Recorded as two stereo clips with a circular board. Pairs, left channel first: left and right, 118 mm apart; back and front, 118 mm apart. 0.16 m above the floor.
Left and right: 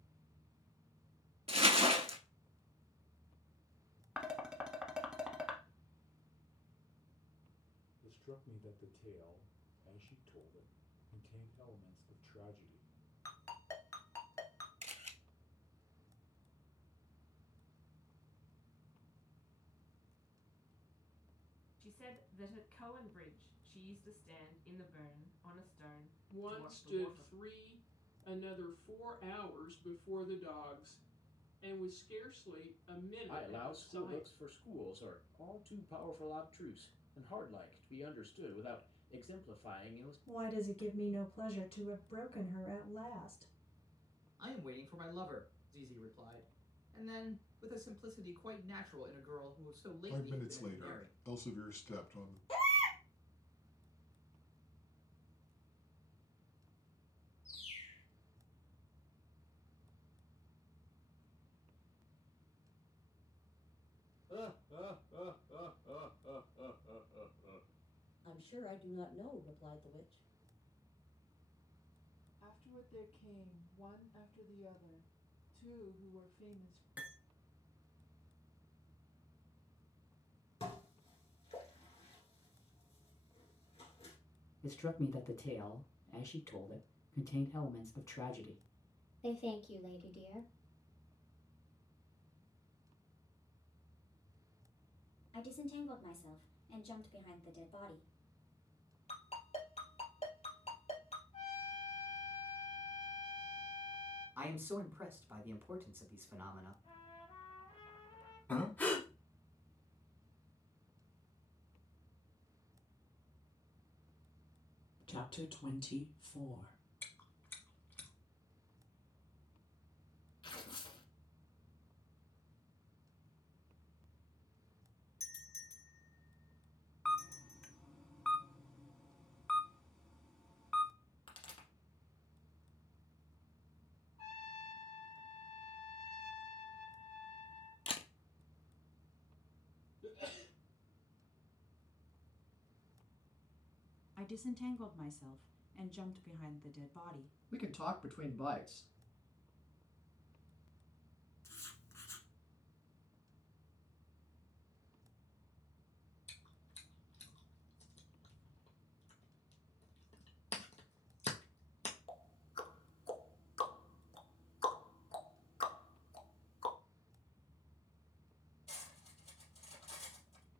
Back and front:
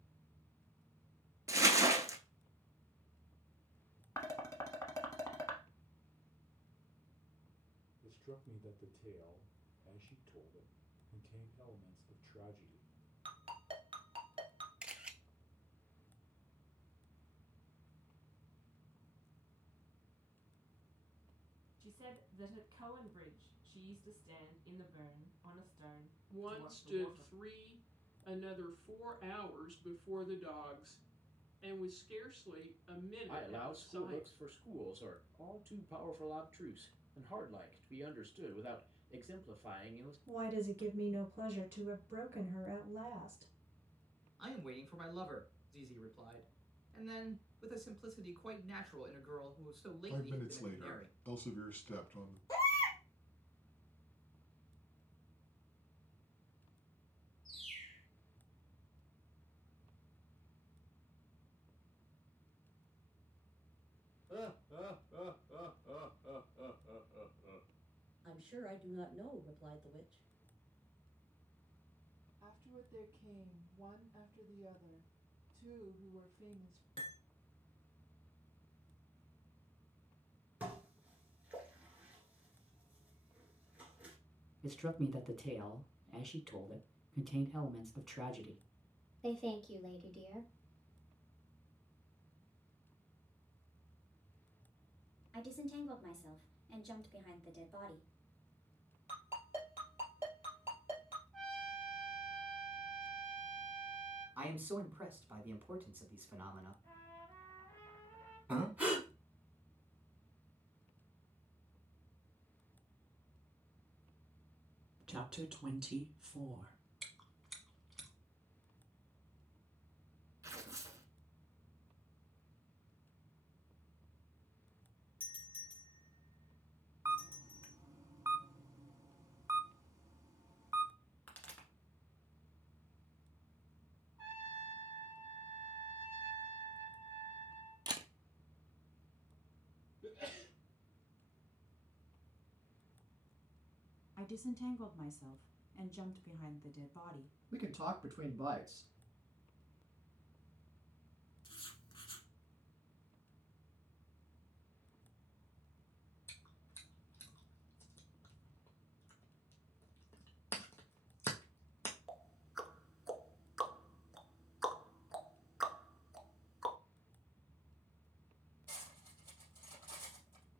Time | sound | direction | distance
1.5 | crumpling | 60° right | 0.6 m
4.2 | dishes clattering | 165° right | 0.8 m
8.0 | a man speaking | 75° left | 3 m
13.2 | a ringtone | 35° left | 1.1 m
14.8 | a camera shutter | 80° right | 0.5 m
21.8 | a woman speaking | 25° left | 1.3 m
26.3 | a woman speaking | 90° left | 2 m
33.3 | a man speaking | 70° left | 3.5 m
40.3 | a woman speaking | 70° left | 2.5 m
44.4 | a man speaking | 90° right | 1.4 m
50.1 | a man speaking | 120° left | 1.1 m
52.5 | a baby crying | 120° left | 2 m
57.5 | a bird | 95° left | 2.0 m
64.3 | laughter | 85° left | 2.5 m
68.2 | a woman speaking | 85° left | 2.5 m
72.4 | a woman speaking | 70° left | 3 m
77.0 | cutlery clinking | 165° right | 1.1 m
80.6 | dishes clattering | 75° left | 1.6 m
84.6 | a man speaking | 95° left | 1.3 m
89.2 | a woman speaking | 95° left | 3 m
95.3 | a woman speaking | 95° left | 3 m
99.1 | a ringtone | 70° left | 3.5 m
101.3 | a trumpet | 95° left | 2.0 m
104.4 | a man speaking | 45° right | 1.2 m
106.8 | a trumpet | 115° left | 3 m
108.5 | breathing | 50° left | 1.3 m
115.0 | a woman speaking | 80° left | 1.9 m
117.0 | chewing | 90° left | 1.2 m
120.4 | tearing paper | 55° left | 0.6 m
125.2 | a doorbell | 120° left | 2.0 m
127.0 | a camera shutter | 10° left | 0.7 m
131.3 | a pop | 110° left | 1.3 m
134.2 | a trumpet | 70° left | 2.5 m
137.9 | a camera shutter | 50° left | 0.6 m
140.0 | a sneeze | 75° left | 3 m
144.2 | a woman speaking | 170° left | 1.2 m
147.5 | a man speaking | 10° left | 1.5 m
151.4 | writing | 150° left | 0.7 m
156.3 | chewing | 110° left | 1.1 m
162.1 | ticking | 85° left | 0.6 m
168.7 | cutlery clinking | 110° left | 3 m